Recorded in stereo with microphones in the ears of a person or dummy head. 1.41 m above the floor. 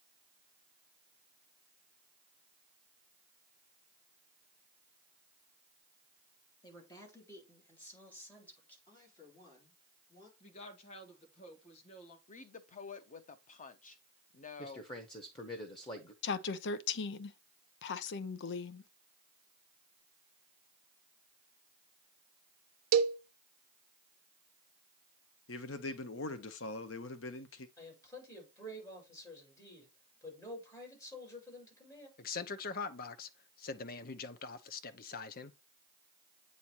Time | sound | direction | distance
6.6 | a woman speaking | 15° left (ahead or behind) | 2.5 m
8.9 | a woman speaking | 20° left (ahead or behind) | 3.5 m
10.4 | a woman speaking | 30° left (ahead or behind) | 1.7 m
12.3 | a woman speaking | 45° left (ahead or behind) | 0.7 m
14.6 | a man speaking | 30° left (ahead or behind) | 0.9 m
16.2 | a woman speaking | 60° left (ahead or behind) | 0.7 m
22.9 | a cowbell | 70° right (ahead or behind) | 0.5 m
25.5 | a man speaking | 70° left (ahead or behind) | 0.8 m
27.8 | a man speaking | 15° left (ahead or behind) | 4.5 m
32.2 | a man speaking | 45° left (ahead or behind) | 0.7 m